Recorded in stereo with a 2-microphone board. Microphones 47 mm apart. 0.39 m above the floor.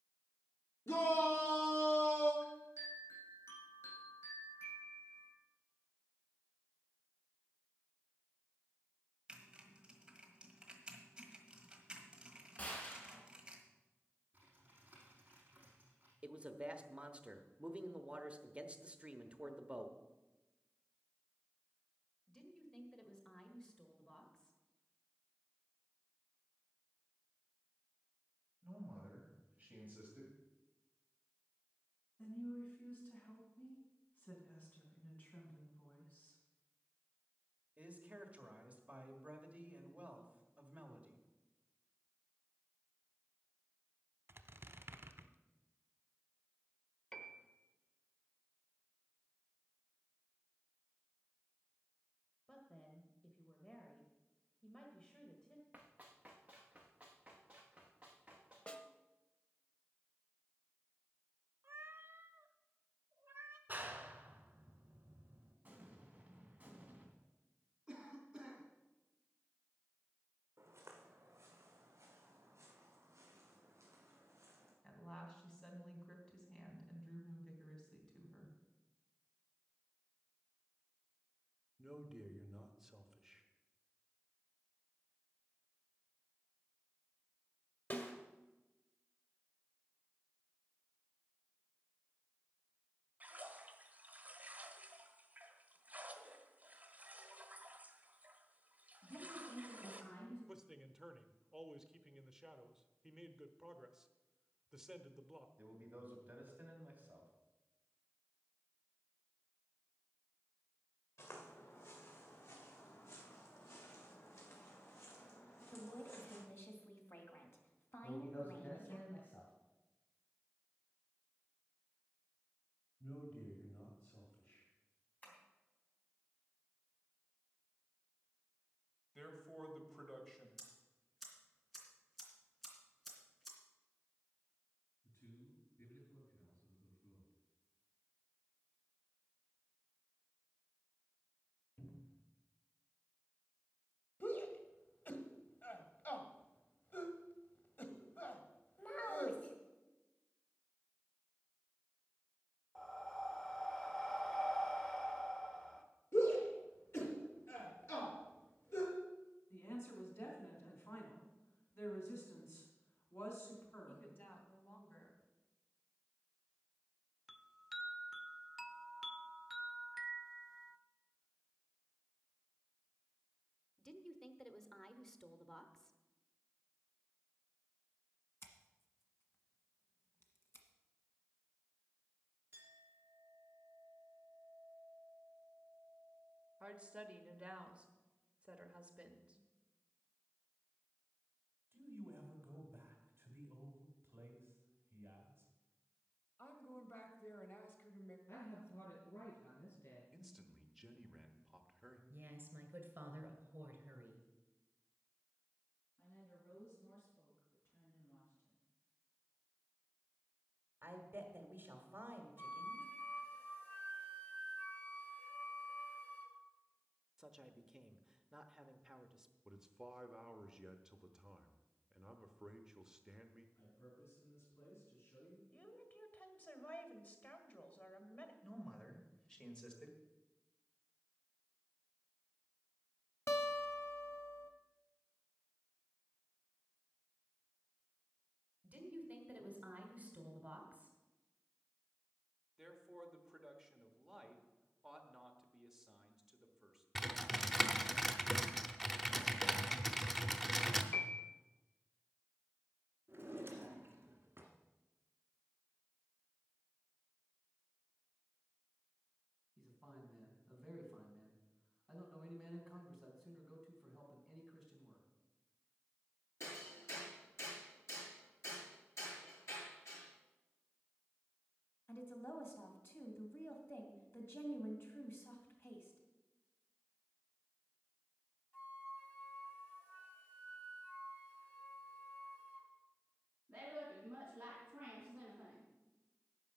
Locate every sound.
0.9 s a shout: 80° left, 5.5 m; by 2.3 s 70° left (ahead or behind), 6.5 m
2.4 s a chime: 70° left (ahead or behind), 4 m
9.3 s typing on a keyboard: 20° right (ahead or behind), 1.5 m
12.6 s a gunshot: 35° left (ahead or behind), 2.5 m
14.3 s typing on a keyboard: 35° right (ahead or behind), 6 m
16.2 s a man speaking: 25° right (ahead or behind), 0.9 m
22.3 s a woman speaking: 15° left (ahead or behind), 1.7 m
28.6 s a man speaking: 35° right (ahead or behind), 2 m
32.2 s a woman speaking: 40° left (ahead or behind), 3.5 m
37.8 s a man speaking: 30° right (ahead or behind), 1.6 m
44.3 s a squeak: 60° right (ahead or behind), 0.6 m
47.1 s a piano: 15° left (ahead or behind), 1.2 m
52.5 s a woman speaking: 15° left (ahead or behind), 1.3 m
55.7 s running footsteps: 30° right (ahead or behind), 2 m; by 58.6 s 25° right (ahead or behind), 5.5 m
58.7 s a snare drum: 25° left (ahead or behind), 0.7 m
61.6 s a cat meowing: 60° right (ahead or behind), 0.8 m
63.7 s a clap: 45° right (ahead or behind), 1.6 m
65.6 s an explosion: 30° right (ahead or behind), 2 m
67.9 s a cough: 15° right (ahead or behind), 3.5 m
70.6 s footsteps: 65° right (ahead or behind), 1.8 m; by 74.7 s 75° right (ahead or behind), 5 m
74.8 s a woman speaking: 15° left (ahead or behind), 3 m
81.8 s a man speaking: 5° right (ahead or behind), 1.1 m
87.9 s a snare drum: 45° left (ahead or behind), 1.8 m
93.2 s a splash: 35° right (ahead or behind), 1.0 m
99.0 s a woman speaking: 60° left (ahead or behind), 3.5 m
100.5 s a man speaking: 10° right (ahead or behind), 0.9 m
105.6 s a man speaking: 35° right (ahead or behind), 3 m
111.2 s footsteps: 75° left (ahead or behind), 3.5 m; by 116.5 s 55° left (ahead or behind), 3.5 m
115.7 s a woman speaking: 60° left (ahead or behind), 2 m
118.0 s a man speaking: 45° left (ahead or behind), 2 m
123.0 s a man speaking: 55° left (ahead or behind), 2.5 m
125.2 s tapping: 30° left (ahead or behind), 3.5 m
129.2 s a man speaking: 5° left (ahead or behind), 2 m
130.6 s ticking: 5° left (ahead or behind), 3 m
135.0 s a man speaking: 70° left (ahead or behind), 7 m
141.8 s a cupboard door: 40° left (ahead or behind), 1.7 m
144.2 s a shout: 45° left (ahead or behind), 1.6 m
148.8 s a child speaking: 40° left (ahead or behind), 1.6 m
152.8 s breathing: 10° left (ahead or behind), 1.1 m
156.1 s a shout: 65° left (ahead or behind), 5 m
159.5 s a woman speaking: 70° left (ahead or behind), 3.5 m
163.9 s a woman speaking: 45° left (ahead or behind), 2.5 m
167.3 s a chime: 5° right (ahead or behind), 0.5 m
173.8 s a woman speaking: 10° left (ahead or behind), 0.9 m
178.4 s scissors: 60° left (ahead or behind), 1.3 m
182.5 s a clink: 45° right (ahead or behind), 4.5 m
186.6 s a woman speaking: 25° right (ahead or behind), 1.1 m
191.7 s a man speaking: 50° right (ahead or behind), 3 m
196.4 s a woman speaking: 50° left (ahead or behind), 1.9 m
198.3 s a man speaking: 60° left (ahead or behind), 5 m
200.1 s a man speaking: centre (ahead or behind), 1.3 m
202.1 s a woman speaking: 50° right (ahead or behind), 1.9 m
206.0 s a woman speaking: 65° left (ahead or behind), 4 m
210.8 s a woman speaking: 45° right (ahead or behind), 2 m
212.4 s a flute: 45° left (ahead or behind), 2.0 m
217.2 s a man speaking: 10° right (ahead or behind), 0.9 m
219.4 s a man speaking: 15° right (ahead or behind), 0.9 m
223.6 s a man speaking: 70° left (ahead or behind), 5.5 m
225.5 s a woman speaking: 40° left (ahead or behind), 1.8 m
228.4 s a man speaking: 15° left (ahead or behind), 1.8 m
233.3 s a guitar: 65° left (ahead or behind), 0.8 m
238.6 s a woman speaking: 35° right (ahead or behind), 1.6 m
242.6 s a man speaking: 5° right (ahead or behind), 1.4 m
246.9 s typing on a keyboard: 5° left (ahead or behind), 0.8 m
250.9 s a piano: 55° left (ahead or behind), 1.0 m
253.1 s a drawer: 50° right (ahead or behind), 1.7 m
259.6 s a man speaking: centre (ahead or behind), 3.5 m
266.4 s hammering: 75° left (ahead or behind), 6 m
271.9 s a woman speaking: 55° left (ahead or behind), 2.5 m
278.5 s a flute: 40° left (ahead or behind), 3 m
283.5 s a woman speaking: 40° right (ahead or behind), 3.5 m